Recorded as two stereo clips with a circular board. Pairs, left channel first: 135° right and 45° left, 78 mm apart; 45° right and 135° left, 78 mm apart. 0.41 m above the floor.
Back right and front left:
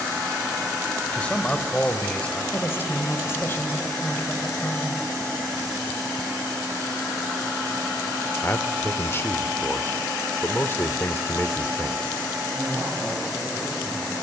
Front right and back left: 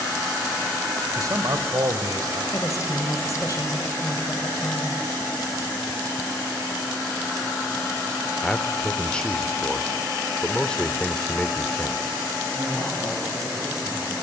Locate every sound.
1.1 s a man speaking: 155° left, 1.5 m
2.5 s a woman speaking: 80° right, 2 m
8.4 s a man speaking: 115° right, 0.9 m
12.5 s a man speaking: 135° left, 9.5 m